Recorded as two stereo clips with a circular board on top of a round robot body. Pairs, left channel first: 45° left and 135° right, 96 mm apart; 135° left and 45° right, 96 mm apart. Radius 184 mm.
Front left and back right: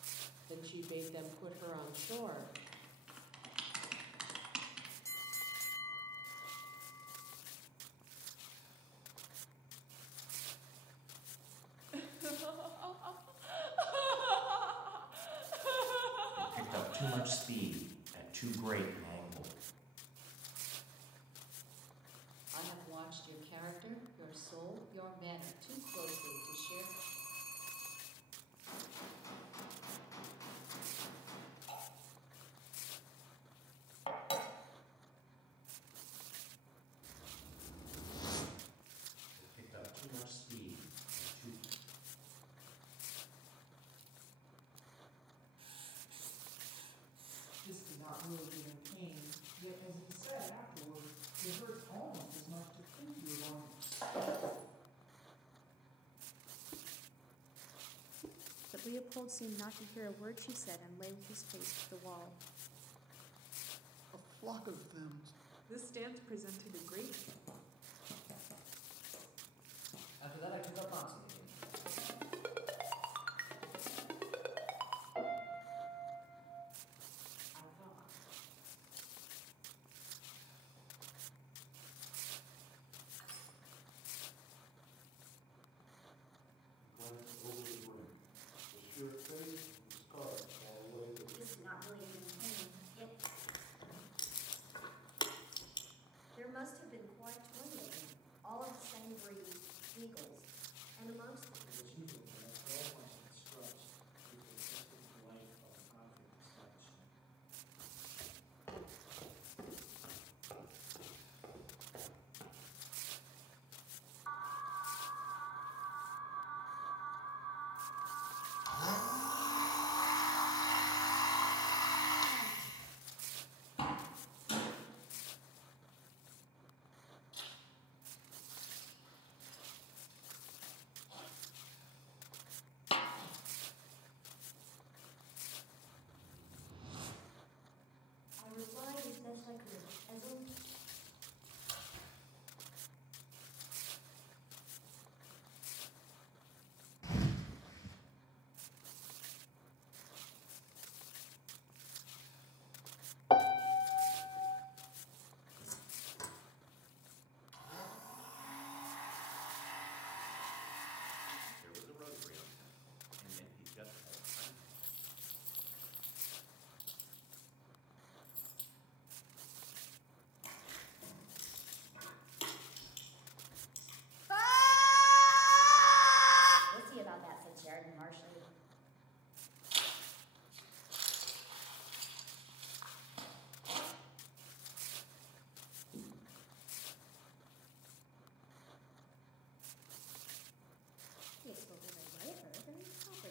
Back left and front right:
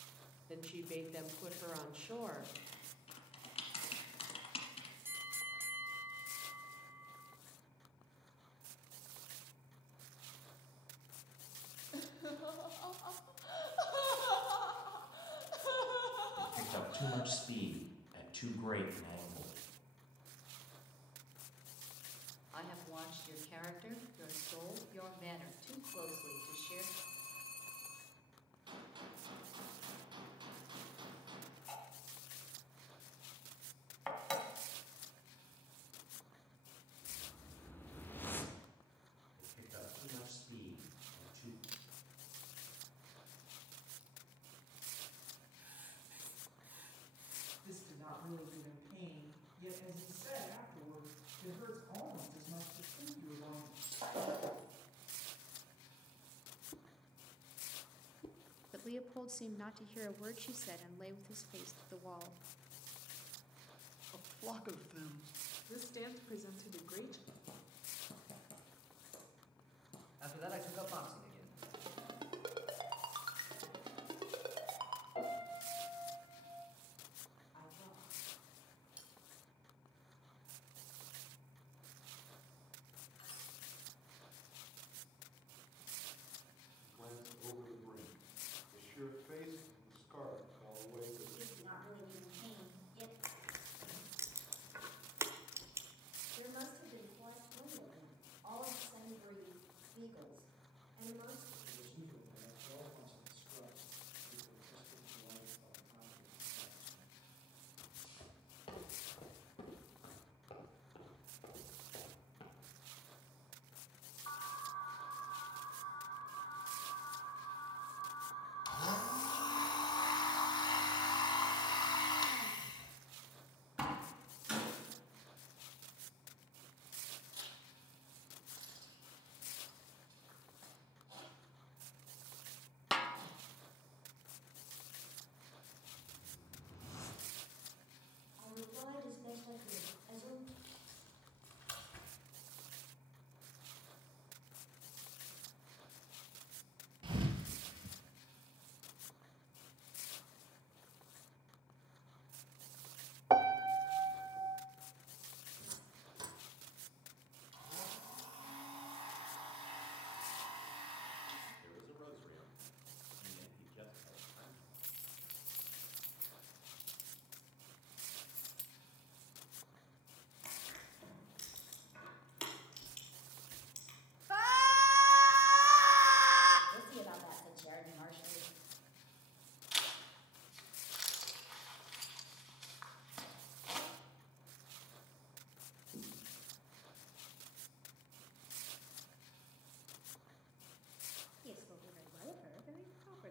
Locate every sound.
0.5 s a woman speaking: 120° right, 2 m
2.5 s writing: 145° left, 1.5 m
5.0 s a bell: 10° left, 0.7 m
11.9 s laughter: 160° left, 1.5 m
16.4 s a man speaking: 165° left, 3.5 m
22.5 s a woman speaking: 150° right, 2.5 m
25.8 s a phone ringing: 135° left, 3.5 m
28.7 s a gunshot: 10° right, 2 m
31.7 s cutlery clinking: 50° left, 2.5 m
37.0 s a whoosh: 70° left, 1.8 m
39.4 s a man speaking: 10° left, 6.5 m
41.6 s a camera shutter: 120° right, 0.7 m
45.6 s writing: 120° right, 1.5 m
47.6 s a woman speaking: 10° left, 7 m
53.8 s breaking glass: 40° right, 4 m
56.7 s a whoosh: 135° left, 1.2 m
58.7 s a woman speaking: 60° left, 1.0 m
64.1 s a man speaking: 145° right, 1.5 m
65.7 s a woman speaking: 175° left, 1.8 m
67.3 s typing on a keyboard: 100° left, 1.5 m
70.2 s a man speaking: 35° left, 3.5 m
71.6 s a ringtone: 65° right, 1.3 m
75.2 s a piano: 140° left, 3.5 m
77.5 s a woman speaking: 125° left, 5 m
79.0 s cutlery clinking: 35° left, 1.7 m
83.2 s crushing: 125° left, 3.5 m
86.8 s a man speaking: 50° left, 3.5 m
91.3 s a woman speaking: 40° right, 6 m
93.2 s crushing: 15° left, 1.3 m
96.4 s a woman speaking: 45° right, 3.5 m
101.6 s a man speaking: 20° right, 6 m
107.8 s footsteps: 105° left, 4 m; by 112.7 s 165° left, 4.5 m
114.3 s an alarm: 120° left, 2.5 m
118.7 s a blender: 95° left, 1.0 m
123.8 s a door slam: 35° left, 4 m
127.3 s a zipper: 5° left, 6.5 m
132.9 s a snare drum: 45° left, 0.8 m
135.9 s a whoosh: 165° right, 1.7 m
138.4 s a woman speaking: 25° right, 4 m
140.5 s sawing: 160° right, 3 m
147.0 s a thud: 10° right, 1.1 m
153.3 s a piano: 10° left, 0.5 m
155.6 s a cupboard door: 10° right, 1.1 m
157.5 s a blender: 30° right, 3.5 m
161.6 s a man speaking: 135° left, 3 m
164.7 s keys jangling: 50° left, 1.6 m
170.4 s crushing: 55° left, 3.5 m
174.3 s a shout: 5° left, 1.8 m
176.7 s a woman speaking: 165° left, 2.5 m
179.7 s a zipper: 135° right, 2.0 m
185.9 s a thud: 25° left, 4.5 m
191.4 s a woman speaking: 30° left, 1.5 m